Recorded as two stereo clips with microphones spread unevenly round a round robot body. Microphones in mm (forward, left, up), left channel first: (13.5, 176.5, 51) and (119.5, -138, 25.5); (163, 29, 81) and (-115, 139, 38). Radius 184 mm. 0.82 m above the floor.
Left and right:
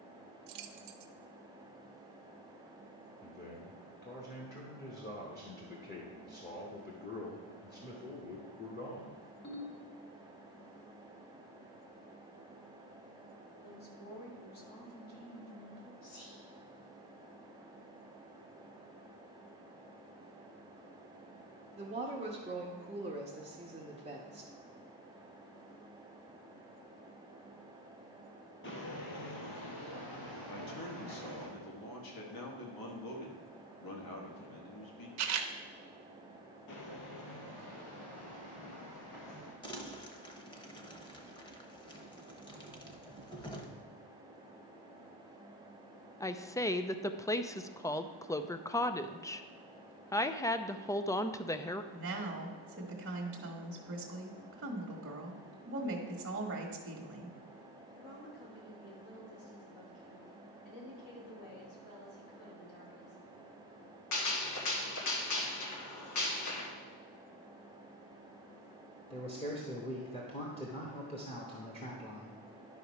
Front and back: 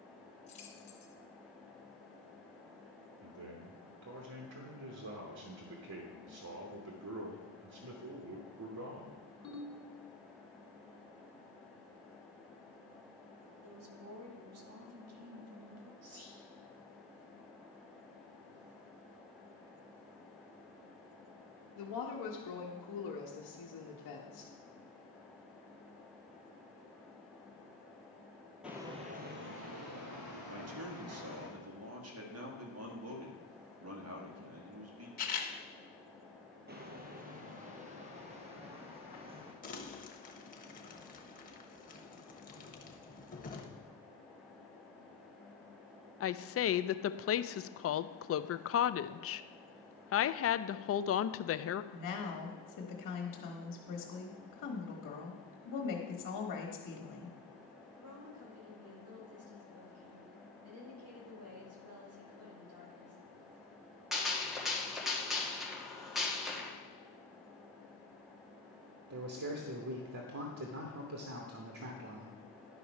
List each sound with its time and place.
0.5 s keys jangling: 95° right, 0.6 m
3.2 s a man speaking: 170° left, 1.1 m
9.4 s a ringtone: 50° left, 2.5 m
13.6 s a woman speaking: 170° left, 1.7 m
16.0 s whispering: 155° left, 4 m
21.8 s a woman speaking: straight ahead, 1.2 m
28.6 s footsteps: 65° left, 1.3 m; by 31.5 s 145° left, 3 m
30.5 s a man speaking: 135° left, 1.8 m
35.2 s a camera shutter: 85° right, 0.8 m
36.7 s footsteps: 100° left, 1.3 m; by 39.5 s 85° left, 3 m
39.6 s crumpling: 35° left, 1.1 m
46.2 s a woman speaking: 25° left, 0.5 m
51.9 s a woman speaking: 25° right, 1.4 m
58.0 s a woman speaking: 120° left, 4 m
64.1 s a gunshot: 75° left, 1.7 m
69.1 s a man speaking: 175° right, 0.9 m